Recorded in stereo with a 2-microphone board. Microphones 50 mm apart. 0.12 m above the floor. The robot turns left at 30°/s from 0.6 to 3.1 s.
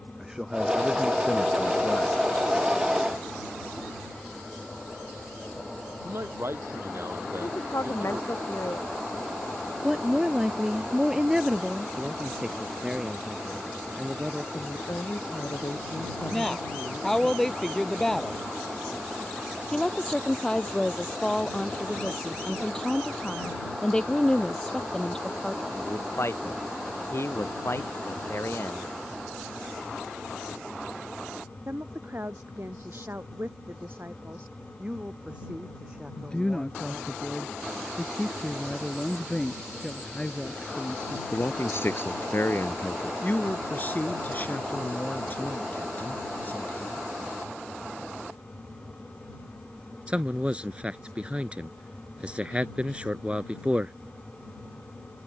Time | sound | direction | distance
0.2 | a man speaking | 170° right | ?
6.0 | a man speaking | 60° right (ahead or behind) | ?
7.4 | a woman speaking | 80° left | ?
9.8 | a woman speaking | 15° right (ahead or behind) | ?
12.0 | a man speaking | 15° right (ahead or behind) | ?
14.5 | a woman speaking | 75° left (ahead or behind) | ?
16.3 | a woman speaking | 5° left (ahead or behind) | ?
19.7 | a woman speaking | 15° left (ahead or behind) | ?
25.7 | a man speaking | 60° left (ahead or behind) | ?
31.6 | a woman speaking | 50° right (ahead or behind) | ?
34.8 | a man speaking | 20° right (ahead or behind) | ?
36.2 | a woman speaking | 15° left (ahead or behind) | ?
41.3 | a man speaking | 55° left (ahead or behind) | ?
43.2 | a man speaking | 40° left (ahead or behind) | ?
50.1 | a man speaking | 25° right (ahead or behind) | ?